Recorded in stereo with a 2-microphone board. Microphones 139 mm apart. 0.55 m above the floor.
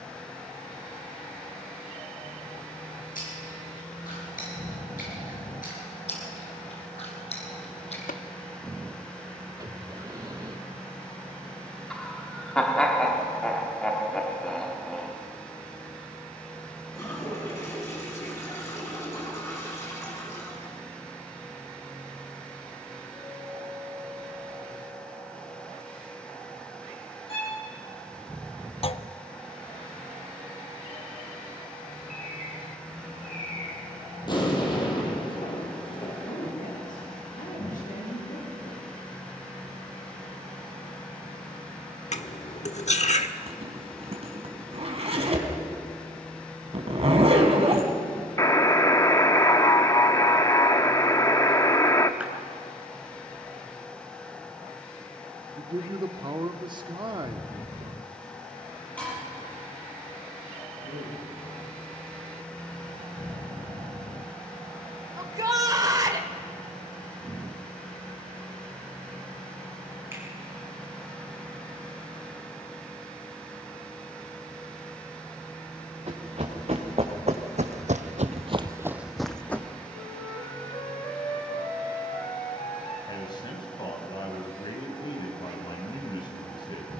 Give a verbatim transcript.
Gives you the power of the sky. Oh God! I have since taught that I was greatly aided by my numerous visits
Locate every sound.
3.1 s chewing: 80° left, 8 m
6.1 s chewing: 50° left (ahead or behind), 4.5 m
8.1 s tapping: 75° left (ahead or behind), 0.5 m
9.6 s breathing: 30° right (ahead or behind), 1.1 m
11.9 s laughter: 5° left (ahead or behind), 1.3 m
16.9 s a toilet flushing: 20° left (ahead or behind), 4.5 m
23.1 s a clink: 35° left (ahead or behind), 6 m
27.3 s a violin: 45° left (ahead or behind), 6 m
28.8 s a clunk: 45° left (ahead or behind), 0.5 m
32.1 s a bird: 70° left (ahead or behind), 9 m
34.3 s an explosion: 35° left (ahead or behind), 3.5 m
36.2 s a woman speaking: 80° left, 7.5 m
42.1 s cutlery clinking: 55° left (ahead or behind), 0.9 m
43.5 s a zipper: 45° right (ahead or behind), 2.5 m
48.4 s a buzzer: 25° left (ahead or behind), 0.8 m
52.2 s a clap: 10° right (ahead or behind), 4.5 m
55.6 s a man speaking: 35° right (ahead or behind), 0.8 m
59.0 s dishes clattering: 10° left (ahead or behind), 8.5 m
60.8 s a man speaking: 80° left, 7.5 m
65.2 s a shout: 25° right (ahead or behind), 1.8 m
70.1 s a finger snap: 20° right (ahead or behind), 5.5 m
76.1 s running footsteps: 45° right (ahead or behind), 3 m; by 79.7 s 15° left (ahead or behind), 1.6 m
79.9 s a flute: 60° left (ahead or behind), 8 m
83.1 s a man speaking: 35° left (ahead or behind), 3 m